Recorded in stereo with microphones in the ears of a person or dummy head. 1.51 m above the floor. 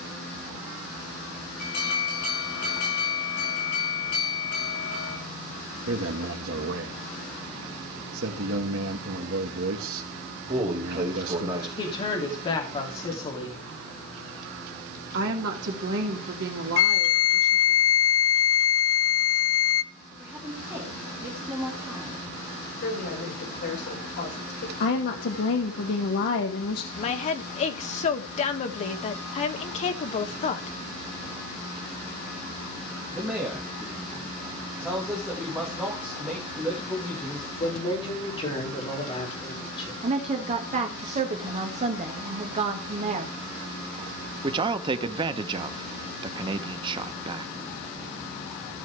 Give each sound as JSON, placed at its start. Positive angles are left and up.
{"t": 1.6, "sound": "an alarm", "side_deg": 60, "distance_m": 8.5}
{"t": 5.9, "sound": "a man speaking", "side_deg": -75, "distance_m": 1.4}
{"t": 10.5, "sound": "a man speaking", "side_deg": -35, "distance_m": 4.5}
{"t": 11.8, "sound": "a woman speaking", "side_deg": 25, "distance_m": 2.5}
{"t": 15.1, "sound": "a woman speaking", "side_deg": -70, "distance_m": 3.0}
{"t": 16.8, "sound": "a flute", "side_deg": 85, "distance_m": 0.6}
{"t": 20.2, "sound": "a woman speaking", "side_deg": -15, "distance_m": 3.5}
{"t": 22.8, "sound": "a woman speaking", "side_deg": 55, "distance_m": 6.0}
{"t": 24.8, "sound": "a woman speaking", "side_deg": 55, "distance_m": 1.6}
{"t": 27.0, "sound": "a woman speaking", "side_deg": 35, "distance_m": 1.1}
{"t": 33.1, "sound": "a man speaking", "side_deg": -10, "distance_m": 2.5}
{"t": 37.6, "sound": "a man speaking", "side_deg": 25, "distance_m": 5.5}
{"t": 40.0, "sound": "a woman speaking", "side_deg": -40, "distance_m": 1.6}
{"t": 44.4, "sound": "a man speaking", "side_deg": -25, "distance_m": 0.8}